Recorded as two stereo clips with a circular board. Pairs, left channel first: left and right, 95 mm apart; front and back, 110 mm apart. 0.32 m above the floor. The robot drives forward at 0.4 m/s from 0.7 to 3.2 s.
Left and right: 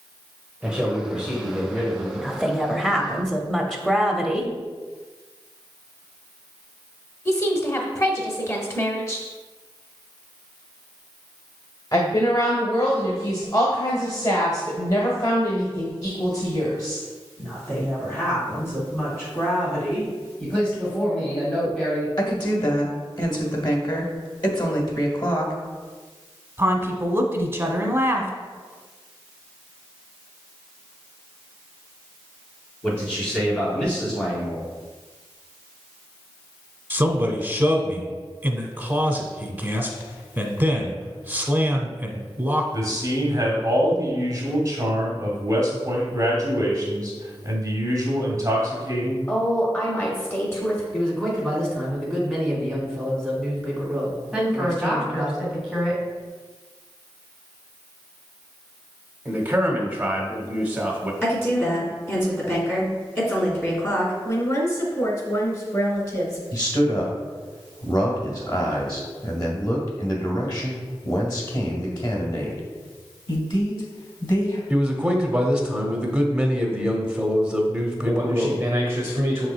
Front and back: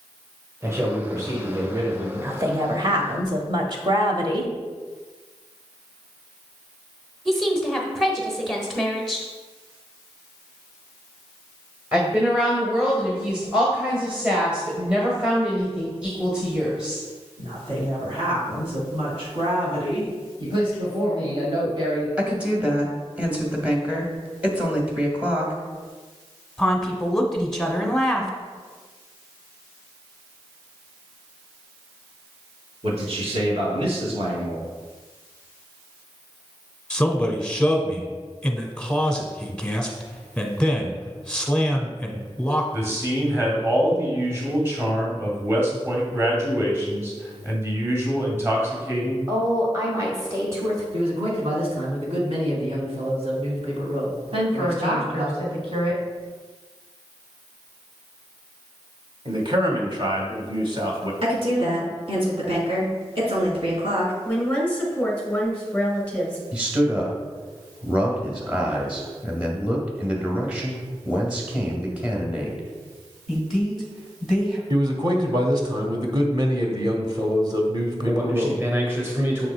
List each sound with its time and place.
0.6 s a man speaking: 160° right, 1.3 m; by 2.0 s 170° right, 1.6 m
2.1 s a woman speaking: straight behind, 0.9 m
7.2 s a woman speaking: 90° left, 1.2 m
11.9 s a woman speaking: 105° left, 1.2 m
17.4 s a woman speaking: 155° left, 3 m
20.4 s a man speaking: 165° left, 2 m
22.2 s a woman speaking: 110° left, 1.5 m
26.6 s a woman speaking: 85° right, 1.0 m
32.8 s a man speaking: 170° left, 3 m
36.9 s a man speaking: 70° right, 0.9 m
42.7 s a man speaking: 120° right, 2.0 m
49.3 s a woman speaking: 145° left, 1.7 m
50.9 s a man speaking: 175° left, 2.5 m
54.3 s a woman speaking: 175° right, 2.5 m
59.2 s a man speaking: 160° right, 1.5 m
61.2 s a woman speaking: 155° left, 2.5 m
64.2 s a woman speaking: 70° left, 1.7 m
66.5 s a man speaking: 110° left, 1.6 m
73.3 s a man speaking: 95° left, 2 m
74.7 s a man speaking: 165° right, 1.2 m
78.1 s a man speaking: 130° right, 1.0 m